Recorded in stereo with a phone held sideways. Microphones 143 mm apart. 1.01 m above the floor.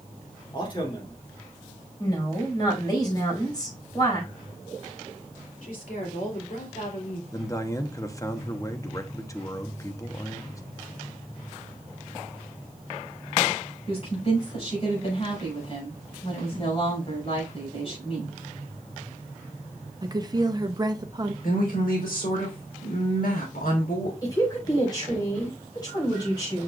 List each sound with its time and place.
0.5 s a man speaking: 35° left (ahead or behind), 3 m
2.0 s a woman speaking: 30° left (ahead or behind), 5 m
5.6 s a woman speaking: 75° left (ahead or behind), 3 m
7.3 s a man speaking: 25° left (ahead or behind), 0.7 m
13.9 s a woman speaking: 45° left (ahead or behind), 5.5 m
20.0 s a woman speaking: 30° right (ahead or behind), 0.6 m
21.4 s a woman speaking: 85° left, 3 m
24.2 s a woman speaking: 25° left (ahead or behind), 5 m